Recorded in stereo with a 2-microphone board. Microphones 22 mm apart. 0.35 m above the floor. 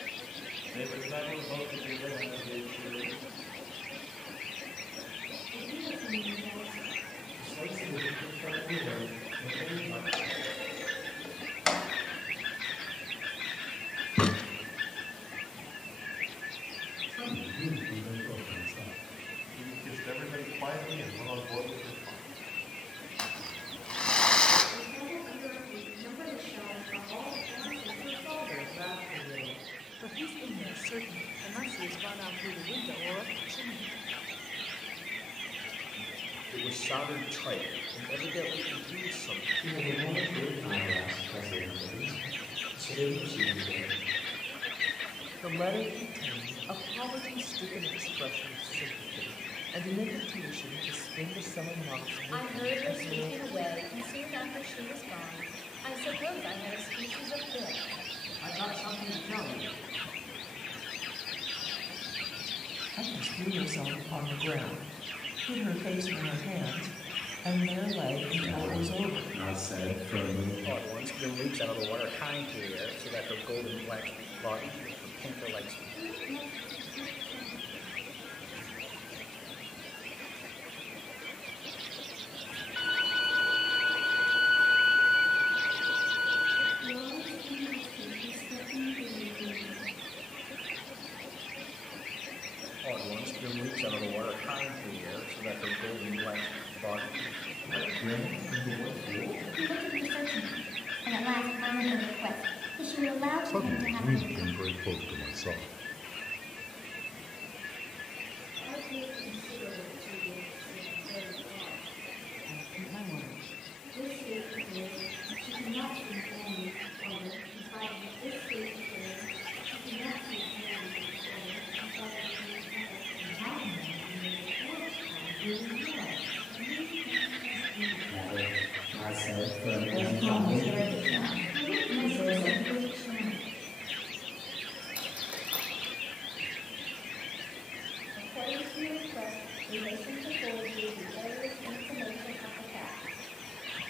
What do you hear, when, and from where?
0.7 s a man speaking: 30° left (ahead or behind), 2.5 m; by 3.3 s 50° left (ahead or behind), 3 m
5.5 s a woman speaking: 5° left (ahead or behind), 5.5 m
7.4 s a man speaking: 30° right (ahead or behind), 6 m
10.1 s a clunk: 15° left (ahead or behind), 2.0 m
14.2 s a crack: 35° left (ahead or behind), 0.6 m
17.1 s a man speaking: 10° right (ahead or behind), 5 m
19.6 s a man speaking: centre (ahead or behind), 2.5 m
23.2 s crumpling: 40° left (ahead or behind), 1.3 m
24.7 s a woman speaking: 25° right (ahead or behind), 6 m
28.0 s a woman speaking: 75° right (ahead or behind), 4.5 m
30.0 s a woman speaking: 5° left (ahead or behind), 0.9 m
36.5 s a man speaking: 30° left (ahead or behind), 1.8 m
39.6 s a man speaking: 5° right (ahead or behind), 8 m
45.4 s a woman speaking: 30° right (ahead or behind), 1.4 m
52.3 s a woman speaking: 25° left (ahead or behind), 1.7 m
58.4 s a man speaking: 35° left (ahead or behind), 3 m
63.0 s a woman speaking: 30° right (ahead or behind), 2 m
68.4 s a man speaking: 20° right (ahead or behind), 4 m
70.7 s a man speaking: 30° left (ahead or behind), 1.2 m
76.0 s a woman speaking: 65° left (ahead or behind), 3 m
82.8 s a violin: 30° right (ahead or behind), 1.7 m
86.8 s a woman speaking: 50° left (ahead or behind), 4 m
92.8 s a man speaking: 40° right (ahead or behind), 1.6 m
97.7 s a man speaking: 5° right (ahead or behind), 3 m
99.6 s a woman speaking: 65° right (ahead or behind), 2.5 m
103.5 s a man speaking: 20° right (ahead or behind), 1.0 m
108.6 s a woman speaking: 40° right (ahead or behind), 7.5 m
112.5 s a woman speaking: 65° left (ahead or behind), 2.5 m
113.9 s a woman speaking: 35° left (ahead or behind), 5 m
118.2 s a woman speaking: 20° left (ahead or behind), 6 m
123.2 s a woman speaking: 20° right (ahead or behind), 4.5 m
128.1 s a man speaking: 5° right (ahead or behind), 7.5 m
129.9 s a woman speaking: 25° left (ahead or behind), 8 m
131.5 s a woman speaking: 10° left (ahead or behind), 3.5 m
134.9 s a dropped coin: 75° right (ahead or behind), 2.5 m
138.2 s a woman speaking: 25° right (ahead or behind), 2 m